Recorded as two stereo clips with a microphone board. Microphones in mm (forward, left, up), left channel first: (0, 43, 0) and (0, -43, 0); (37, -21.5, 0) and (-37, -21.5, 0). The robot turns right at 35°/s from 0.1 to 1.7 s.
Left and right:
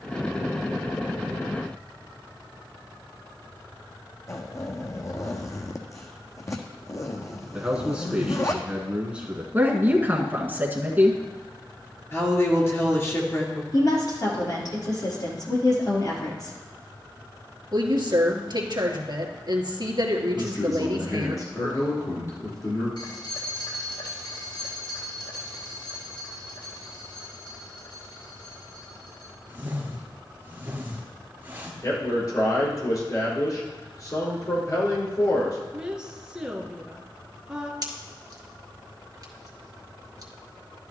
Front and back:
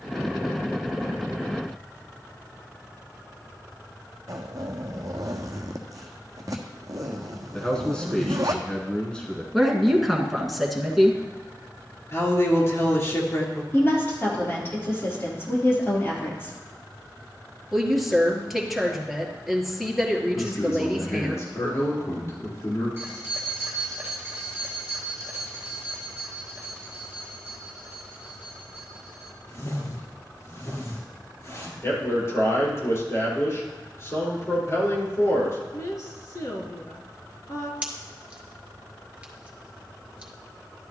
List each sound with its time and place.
4.3 s a zipper: 140° left, 1.3 m
7.5 s a man speaking: 45° right, 1.3 m
9.5 s a woman speaking: 90° right, 1.5 m
12.1 s a man speaking: 40° left, 2.5 m
13.7 s a woman speaking: 55° left, 3 m
17.7 s a woman speaking: 95° right, 2 m
20.4 s a man speaking: 45° left, 3.5 m
23.0 s keys jangling: 115° left, 4.5 m
29.5 s a whoosh: 30° right, 2.5 m
31.8 s a man speaking: 50° left, 4 m
35.7 s a woman speaking: 10° right, 1.7 m
37.8 s a pop: 110° right, 2.0 m